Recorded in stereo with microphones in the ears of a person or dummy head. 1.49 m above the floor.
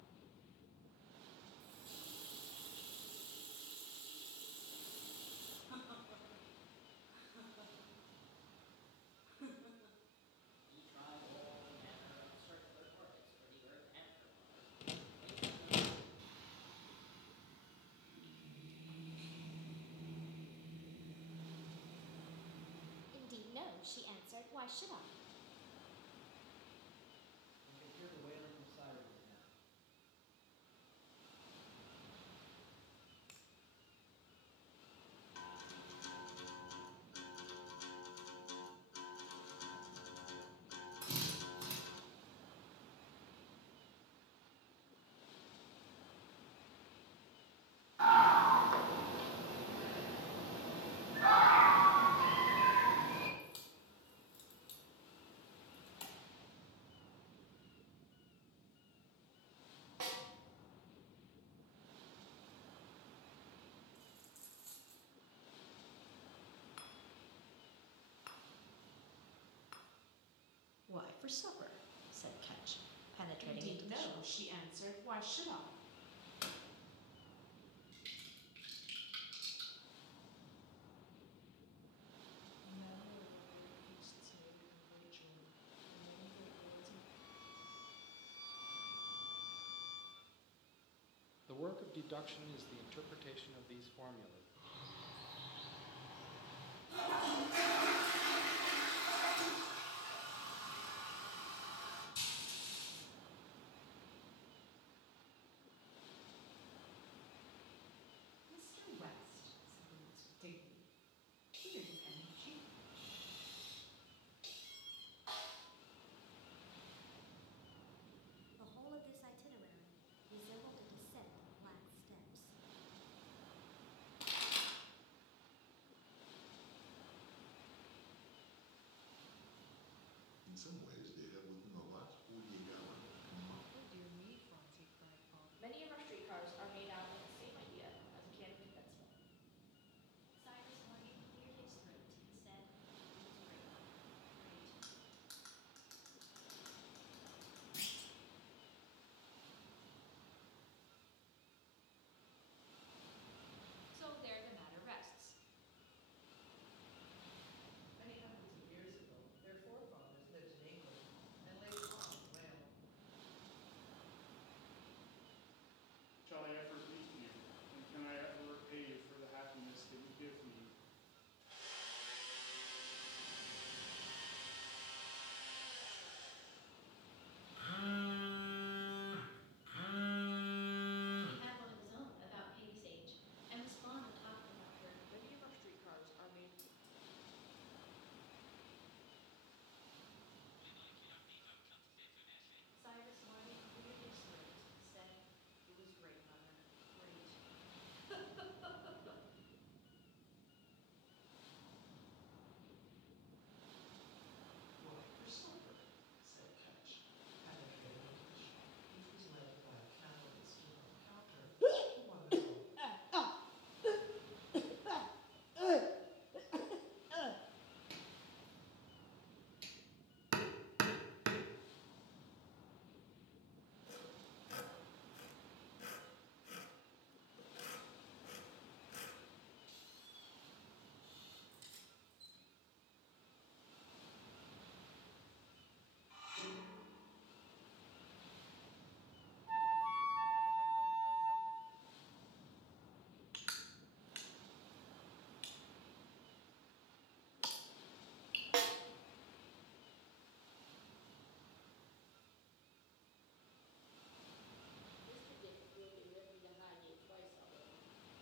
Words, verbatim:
Indeed, no, she answered. Why should I? You can hear the wailing inside of it now. Why, for supper, said Ketch, penetrating Indeed, into the no, shop. She answered. Why should I? The work of deduction is the interpretation of these formulas. The whole of this itinerary resembled a descent of black steps. In some ways, they have within the last forty-eight hours come up. Oh dear me, Francie, cried Paul. Many of our streetcars are made out of the same idea as a can of condensed milk. Cyrus Morgan cleared his throat and said, "It was great. Great." So there the matter rests. Many hundreds of years ago, their forefathers lived in England and later on in Wales. Shall I ever meet you, and can I ever repay you for the happiness that you give me? He had one of his own about Katie's age, and was fond of talking about her. Many of our streetcars are made. Cyrus Morgan cleared his throat and said, "It was great, Mother, great." Why, for supper, said Ketch, penetrating into the shop, which was led by a capitalist with a counter, who wanted to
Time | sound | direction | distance
1.6 | a running tap | 25° right (ahead or behind) | 0.9 m
5.7 | laughter | 15° right (ahead or behind) | 1.3 m
10.7 | a man speaking | 40° right (ahead or behind) | 2.5 m
14.8 | a rattle | 40° left (ahead or behind) | 0.5 m
16.2 | singing | 85° right | 0.8 m
23.1 | a woman speaking | 15° right (ahead or behind) | 0.9 m
27.6 | a man speaking | 35° right (ahead or behind) | 2.5 m
33.3 | a finger snap | 5° left (ahead or behind) | 0.7 m
35.4 | a guitar | 75° left (ahead or behind) | 0.9 m
41.0 | a drill | 15° right (ahead or behind) | 1.9 m
48.0 | a scream | 80° right | 2.5 m
53.4 | a crack | 30° left (ahead or behind) | 2.0 m
60.0 | a snare drum | 80° right | 2.0 m
64.0 | a dropped coin | centre (ahead or behind) | 1.1 m
66.8 | a chime | 70° left (ahead or behind) | 1.1 m
70.9 | a woman speaking | 75° right (ahead or behind) | 1.0 m
73.4 | a woman speaking | 65° right (ahead or behind) | 1.3 m
76.4 | a door slam | 70° left (ahead or behind) | 1.1 m
77.9 | a crack | 60° right (ahead or behind) | 1.8 m
82.6 | a woman speaking | 70° left (ahead or behind) | 1.0 m
87.2 | a violin | 15° left (ahead or behind) | 0.6 m
91.5 | a man speaking | centre (ahead or behind) | 0.9 m
94.5 | a bird | 15° right (ahead or behind) | 2 m
96.9 | a toilet flushing | 70° right (ahead or behind) | 3 m
102.2 | frying | 25° left (ahead or behind) | 4 m
108.5 | a woman speaking | 10° right (ahead or behind) | 1.5 m
111.5 | a squeak | centre (ahead or behind) | 3 m
115.3 | a snare drum | 60° right (ahead or behind) | 2.5 m
118.6 | a woman speaking | 70° right (ahead or behind) | 1.2 m
124.2 | a pop | 30° left (ahead or behind) | 1.8 m
130.5 | a man speaking | 80° right | 1.7 m
133.7 | a woman speaking | 40° right (ahead or behind) | 0.9 m
135.6 | a woman speaking | 5° left (ahead or behind) | 3 m
140.4 | a woman speaking | 5° left (ahead or behind) | 4 m
144.8 | cutlery clinking | centre (ahead or behind) | 1.1 m
147.7 | a clunk | 20° left (ahead or behind) | 1.0 m
153.9 | a woman speaking | 75° right (ahead or behind) | 1.2 m
157.9 | a woman speaking | 55° right (ahead or behind) | 3 m
161.7 | chewing | 55° right (ahead or behind) | 0.5 m
166.3 | a man speaking | 20° left (ahead or behind) | 2.5 m
171.4 | a blender | 25° right (ahead or behind) | 2 m
177.6 | a phone buzzing | 30° left (ahead or behind) | 1.0 m
181.3 | a woman speaking | 35° left (ahead or behind) | 2.5 m
185.1 | a woman speaking | 50° left (ahead or behind) | 0.8 m
186.6 | scissors | 20° left (ahead or behind) | 3 m
190.6 | whispering | 25° left (ahead or behind) | 1.0 m
192.8 | a woman speaking | 15° right (ahead or behind) | 1.7 m
197.9 | laughter | centre (ahead or behind) | 4.5 m
204.8 | a woman speaking | 75° right (ahead or behind) | 4 m
211.6 | a shout | 10° left (ahead or behind) | 0.6 m
217.9 | chopping | 25° right (ahead or behind) | 1.9 m
220.3 | hammering | 75° right (ahead or behind) | 0.8 m
223.9 | sawing | 40° left (ahead or behind) | 0.8 m
229.7 | a squeak | 10° right (ahead or behind) | 2.5 m
231.5 | keys jangling | 75° right (ahead or behind) | 3.5 m
236.1 | dishes clattering | centre (ahead or behind) | 4 m
239.5 | a flute | 5° right (ahead or behind) | 1.1 m
243.3 | crushing | 10° right (ahead or behind) | 0.7 m
248.5 | a snare drum | 55° right (ahead or behind) | 0.5 m
255.1 | a woman speaking | 30° left (ahead or behind) | 3.5 m